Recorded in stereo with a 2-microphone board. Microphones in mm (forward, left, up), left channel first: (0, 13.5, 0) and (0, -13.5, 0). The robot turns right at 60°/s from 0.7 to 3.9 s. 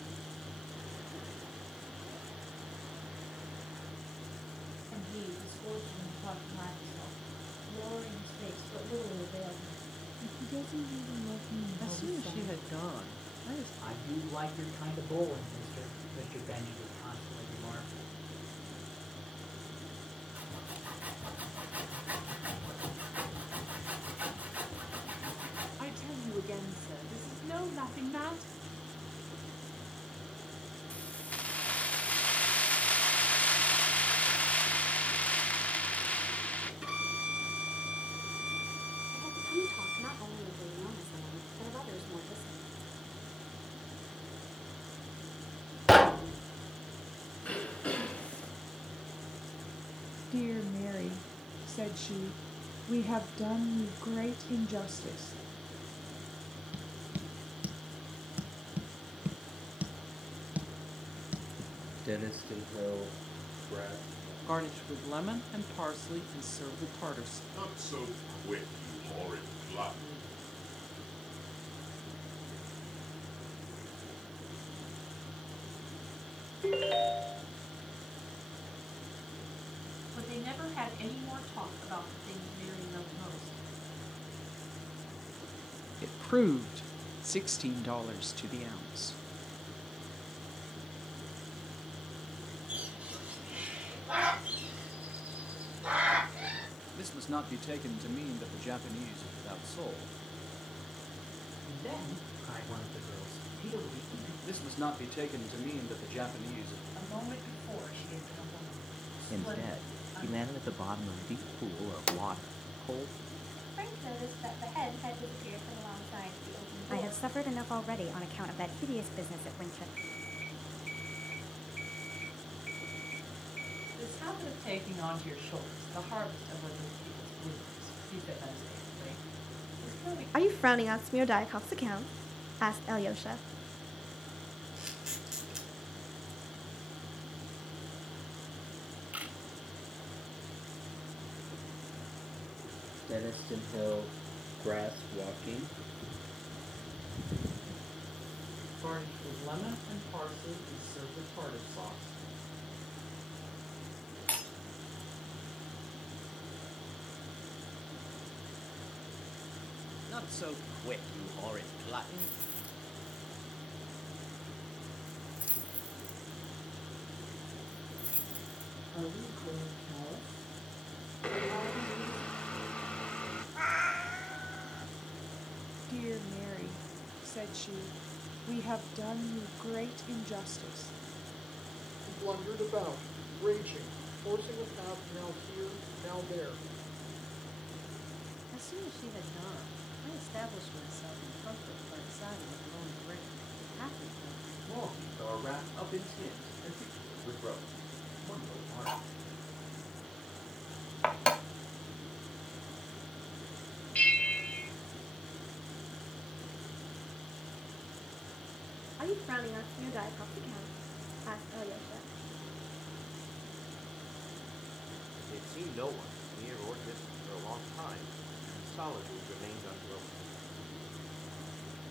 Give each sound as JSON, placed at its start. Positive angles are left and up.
{"t": 4.9, "sound": "a woman speaking", "side_deg": 75, "distance_m": 4.0}
{"t": 10.2, "sound": "a woman speaking", "side_deg": -20, "distance_m": 0.6}
{"t": 11.8, "sound": "a woman speaking", "side_deg": 45, "distance_m": 1.1}
{"t": 13.8, "sound": "a man speaking", "side_deg": 25, "distance_m": 2.5}
{"t": 20.4, "sound": "sawing", "side_deg": -75, "distance_m": 2.5}
{"t": 25.8, "sound": "a woman speaking", "side_deg": -40, "distance_m": 1.8}
{"t": 30.9, "sound": "keys jangling", "side_deg": 60, "distance_m": 1.0}
{"t": 36.8, "sound": "a violin", "side_deg": -25, "distance_m": 5.5}
{"t": 39.1, "sound": "a woman speaking", "side_deg": -25, "distance_m": 2.5}
{"t": 45.9, "sound": "knocking", "side_deg": -5, "distance_m": 0.5}
{"t": 47.4, "sound": "throat clearing", "side_deg": 55, "distance_m": 1.4}
{"t": 50.3, "sound": "a woman speaking", "side_deg": 20, "distance_m": 1.1}
{"t": 56.7, "sound": "tapping", "side_deg": -75, "distance_m": 1.4}
{"t": 61.6, "sound": "footsteps", "side_deg": 10, "distance_m": 0.6}
{"t": 64.5, "sound": "a woman speaking", "side_deg": 15, "distance_m": 0.8}
{"t": 67.5, "sound": "a man speaking", "side_deg": -15, "distance_m": 5.5}
{"t": 76.6, "sound": "a ringtone", "side_deg": 5, "distance_m": 1.6}
{"t": 80.2, "sound": "a woman speaking", "side_deg": 0, "distance_m": 7.0}
{"t": 86.0, "sound": "a woman speaking", "side_deg": 10, "distance_m": 0.6}
{"t": 92.7, "sound": "a bird", "side_deg": -45, "distance_m": 5.0}
{"t": 97.0, "sound": "a man speaking", "side_deg": 5, "distance_m": 1.0}
{"t": 101.7, "sound": "a man speaking", "side_deg": 5, "distance_m": 2.5}
{"t": 104.4, "sound": "a man speaking", "side_deg": 50, "distance_m": 1.8}
{"t": 107.0, "sound": "a woman speaking", "side_deg": 70, "distance_m": 5.0}
{"t": 109.3, "sound": "a man speaking", "side_deg": -30, "distance_m": 0.7}
{"t": 112.1, "sound": "a drawer", "side_deg": 40, "distance_m": 0.5}
{"t": 113.8, "sound": "a woman speaking", "side_deg": -65, "distance_m": 3.5}
{"t": 116.9, "sound": "a woman speaking", "side_deg": 20, "distance_m": 0.6}
{"t": 120.0, "sound": "an alarm clock", "side_deg": 40, "distance_m": 4.0}
{"t": 124.0, "sound": "a woman speaking", "side_deg": -35, "distance_m": 3.5}
{"t": 130.3, "sound": "a woman speaking", "side_deg": -15, "distance_m": 0.6}
{"t": 134.8, "sound": "a camera shutter", "side_deg": -20, "distance_m": 2.5}
{"t": 139.1, "sound": "a camera shutter", "side_deg": -65, "distance_m": 2.0}
{"t": 142.6, "sound": "footsteps", "side_deg": -75, "distance_m": 2.0}
{"t": 148.8, "sound": "a woman speaking", "side_deg": -55, "distance_m": 2.5}
{"t": 154.3, "sound": "breaking glass", "side_deg": 80, "distance_m": 2.5}
{"t": 160.1, "sound": "a man speaking", "side_deg": 25, "distance_m": 0.8}
{"t": 162.2, "sound": "keys jangling", "side_deg": -65, "distance_m": 0.8}
{"t": 168.9, "sound": "a woman speaking", "side_deg": 85, "distance_m": 4.0}
{"t": 171.2, "sound": "a blender", "side_deg": 50, "distance_m": 0.8}
{"t": 173.6, "sound": "a cat meowing", "side_deg": 20, "distance_m": 0.8}
{"t": 175.9, "sound": "a woman speaking", "side_deg": 15, "distance_m": 1.1}
{"t": 182.1, "sound": "a woman speaking", "side_deg": -75, "distance_m": 2.5}
{"t": 188.5, "sound": "a woman speaking", "side_deg": -5, "distance_m": 1.4}
{"t": 194.7, "sound": "a man speaking", "side_deg": 50, "distance_m": 3.5}
{"t": 198.9, "sound": "cutlery clinking", "side_deg": 30, "distance_m": 1.5}
{"t": 203.9, "sound": "a bell", "side_deg": 55, "distance_m": 1.9}
{"t": 209.0, "sound": "a woman speaking", "side_deg": -50, "distance_m": 1.5}
{"t": 215.3, "sound": "a man speaking", "side_deg": -30, "distance_m": 1.7}